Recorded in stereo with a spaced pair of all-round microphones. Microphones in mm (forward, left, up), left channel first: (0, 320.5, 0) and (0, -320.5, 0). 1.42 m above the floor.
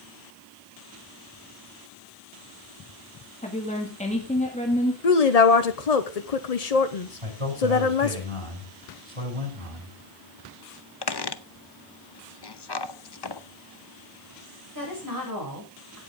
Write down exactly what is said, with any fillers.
Have you learned anything at Redmond? Truly thou art a cloak that quickly shortens, I felt so that, that unless... On, so I went on. That is not all.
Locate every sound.
3.4 s a woman speaking: 10° left (ahead or behind), 2.5 m
5.0 s a woman speaking: 70° left (ahead or behind), 1.0 m
7.2 s a man speaking: 50° right (ahead or behind), 9 m
11.0 s a squeak: 40° left (ahead or behind), 0.9 m
14.8 s a woman speaking: 30° right (ahead or behind), 7.5 m